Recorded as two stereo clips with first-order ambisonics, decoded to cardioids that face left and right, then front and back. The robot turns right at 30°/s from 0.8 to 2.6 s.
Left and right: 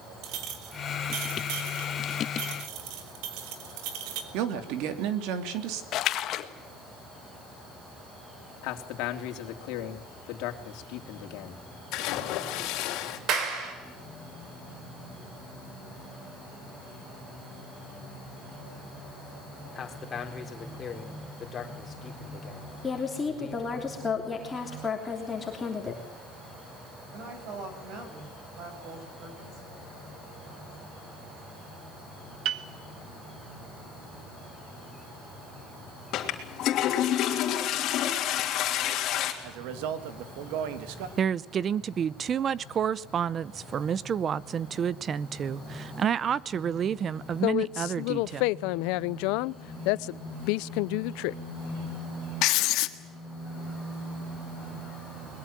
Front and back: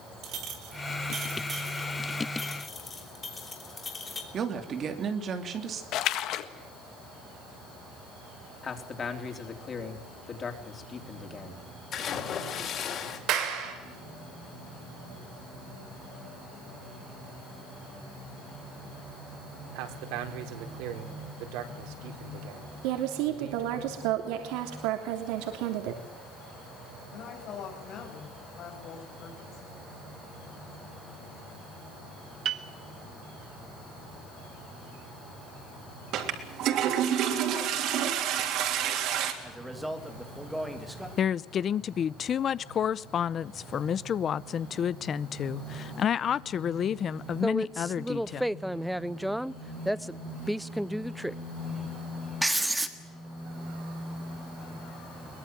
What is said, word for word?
You'll have to get an injunction to stop. Past the boundaries of the clearing, the darkness deepened again. Past the boundaries of the clearing, the darkness deepened again. He had received the largest vote yet cast for a presidential candidate. When I fell off the mountain, laughed old Perkins. As a result of the foregoing discussion, there is getting to be too much correspondence for Mister Watson to attend to, and I ought to relieve him of so many it's other little details. Faith I'm having, John. That's the beast can do the trick.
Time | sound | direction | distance
0.2 | a clink | 130° right | 3 m
4.3 | a woman speaking | 120° right | 3 m
5.9 | a splash | 45° left | 1.6 m
8.6 | a man speaking | 65° left | 3.5 m
11.9 | a splash | 55° left | 4 m
13.3 | a clap | 135° right | 4.5 m
19.8 | a man speaking | 160° left | 4 m
22.8 | a woman speaking | 165° left | 3.5 m
27.1 | a woman speaking | 50° right | 8 m
32.5 | a piano | 125° right | 1.6 m
36.1 | a toilet flushing | 140° left | 3 m
39.4 | a man speaking | 90° right | 2.5 m
41.2 | a woman speaking | 45° right | 0.6 m
47.4 | a woman speaking | 90° left | 0.6 m
52.4 | writing | 95° left | 1.4 m